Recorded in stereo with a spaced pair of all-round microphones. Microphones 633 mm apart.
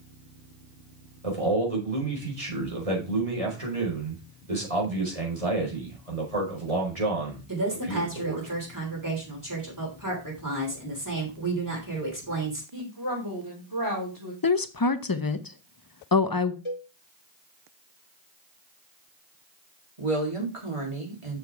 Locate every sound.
1.2 s a man speaking: 70° right (ahead or behind), 4 m
7.5 s a woman speaking: 30° right (ahead or behind), 3.5 m
12.7 s a woman speaking: 40° right (ahead or behind), 3.5 m
14.4 s a woman speaking: 35° left (ahead or behind), 0.7 m
16.6 s a cowbell: 55° left (ahead or behind), 1.1 m
20.0 s a woman speaking: 55° right (ahead or behind), 3 m